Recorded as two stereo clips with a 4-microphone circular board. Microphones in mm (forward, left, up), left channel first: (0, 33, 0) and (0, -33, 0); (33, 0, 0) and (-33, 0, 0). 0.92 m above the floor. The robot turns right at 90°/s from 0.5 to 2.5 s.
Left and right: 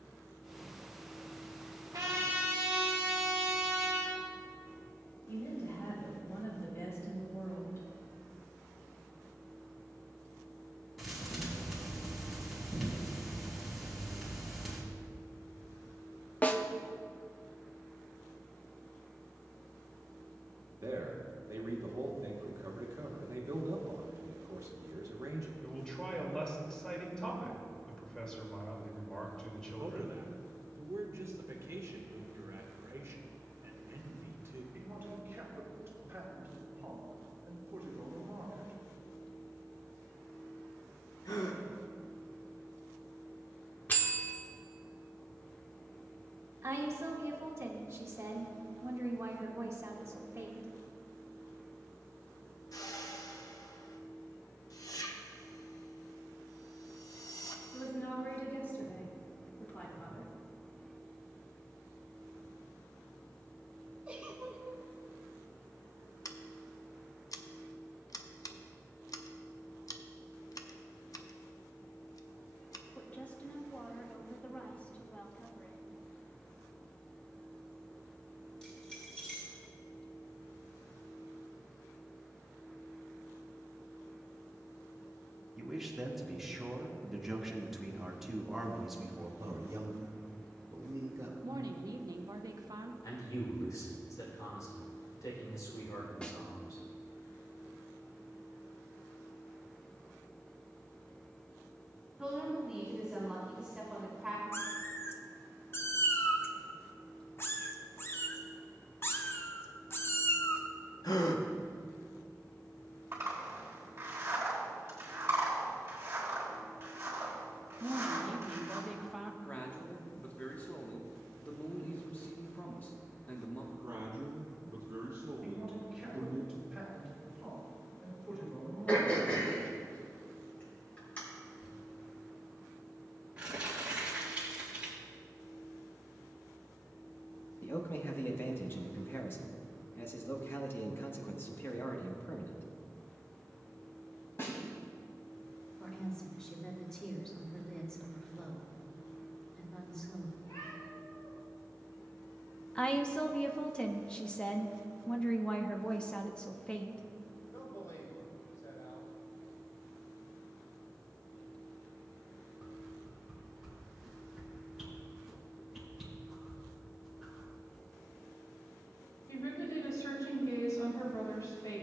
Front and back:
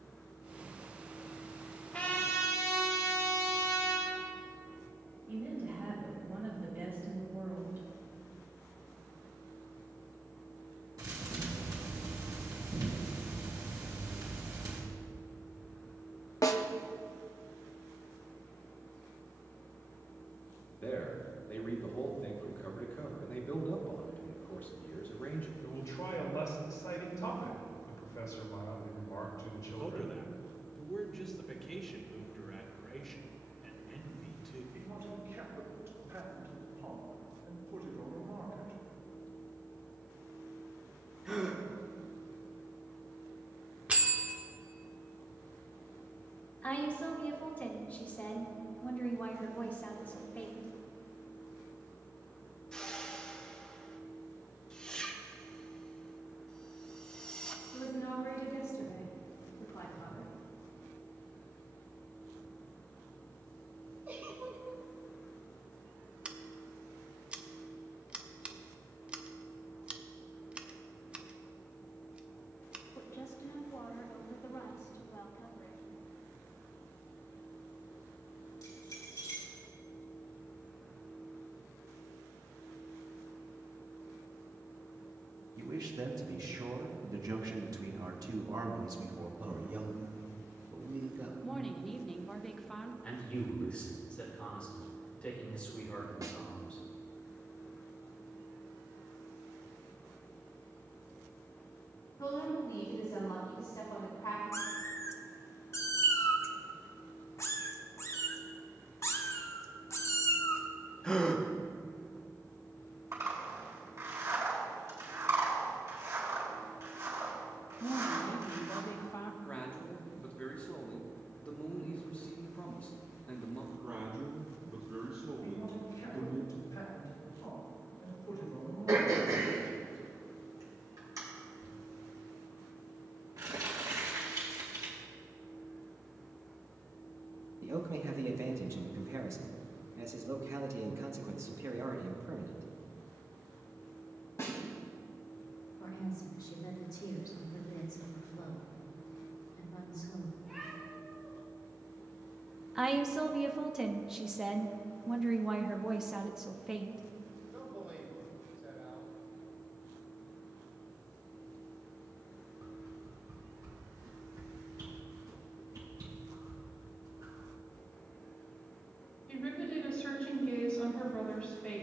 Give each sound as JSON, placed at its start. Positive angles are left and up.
{"t": 1.9, "sound": "a trumpet", "azimuth_deg": -65, "distance_m": 2.0}
{"t": 5.3, "sound": "a woman speaking", "azimuth_deg": 130, "distance_m": 2.5}
{"t": 11.0, "sound": "a thud", "azimuth_deg": 180, "distance_m": 3.5}
{"t": 16.4, "sound": "a snare drum", "azimuth_deg": 25, "distance_m": 0.6}
{"t": 20.8, "sound": "a man speaking", "azimuth_deg": -55, "distance_m": 1.4}
{"t": 25.6, "sound": "a man speaking", "azimuth_deg": 15, "distance_m": 1.9}
{"t": 29.8, "sound": "a man speaking", "azimuth_deg": -85, "distance_m": 1.2}
{"t": 34.7, "sound": "a man speaking", "azimuth_deg": -135, "distance_m": 1.4}
{"t": 41.2, "sound": "a gasp", "azimuth_deg": 100, "distance_m": 1.1}
{"t": 43.9, "sound": "a bell", "azimuth_deg": 125, "distance_m": 1.1}
{"t": 46.6, "sound": "a woman speaking", "azimuth_deg": -60, "distance_m": 1.3}
{"t": 52.7, "sound": "a whoosh", "azimuth_deg": 80, "distance_m": 0.8}
{"t": 57.7, "sound": "a woman speaking", "azimuth_deg": 35, "distance_m": 2.5}
{"t": 64.1, "sound": "a giggle", "azimuth_deg": -150, "distance_m": 1.0}
{"t": 66.2, "sound": "scissors", "azimuth_deg": 110, "distance_m": 0.6}
{"t": 73.0, "sound": "a woman speaking", "azimuth_deg": 30, "distance_m": 1.4}
{"t": 78.6, "sound": "keys jangling", "azimuth_deg": 10, "distance_m": 2.5}
{"t": 85.6, "sound": "a man speaking", "azimuth_deg": -175, "distance_m": 1.5}
{"t": 89.4, "sound": "a man speaking", "azimuth_deg": -130, "distance_m": 2.5}
{"t": 91.4, "sound": "a woman speaking", "azimuth_deg": -85, "distance_m": 0.8}
{"t": 93.0, "sound": "a man speaking", "azimuth_deg": 70, "distance_m": 2.5}
{"t": 96.2, "sound": "a snare drum", "azimuth_deg": 160, "distance_m": 0.7}
{"t": 102.2, "sound": "a woman speaking", "azimuth_deg": -5, "distance_m": 3.0}
{"t": 104.5, "sound": "a cat meowing", "azimuth_deg": 40, "distance_m": 0.7}
{"t": 111.0, "sound": "a gasp", "azimuth_deg": 80, "distance_m": 0.8}
{"t": 113.1, "sound": "a zipper", "azimuth_deg": -140, "distance_m": 3.5}
{"t": 117.8, "sound": "a woman speaking", "azimuth_deg": 0, "distance_m": 1.0}
{"t": 119.4, "sound": "a man speaking", "azimuth_deg": 50, "distance_m": 0.9}
{"t": 123.7, "sound": "a man speaking", "azimuth_deg": -110, "distance_m": 2.0}
{"t": 125.4, "sound": "a man speaking", "azimuth_deg": 5, "distance_m": 3.5}
{"t": 128.9, "sound": "throat clearing", "azimuth_deg": 155, "distance_m": 4.0}
{"t": 131.6, "sound": "crumpling", "azimuth_deg": -160, "distance_m": 3.5}
{"t": 137.6, "sound": "a man speaking", "azimuth_deg": 140, "distance_m": 1.1}
{"t": 144.4, "sound": "a snare drum", "azimuth_deg": 40, "distance_m": 2.0}
{"t": 145.8, "sound": "a woman speaking", "azimuth_deg": 10, "distance_m": 1.7}
{"t": 150.4, "sound": "a cat meowing", "azimuth_deg": 95, "distance_m": 3.5}
{"t": 152.8, "sound": "a woman speaking", "azimuth_deg": 120, "distance_m": 0.7}
{"t": 157.5, "sound": "a man speaking", "azimuth_deg": 115, "distance_m": 2.5}
{"t": 162.6, "sound": "a whoosh", "azimuth_deg": -175, "distance_m": 3.0}
{"t": 169.3, "sound": "a woman speaking", "azimuth_deg": 75, "distance_m": 3.0}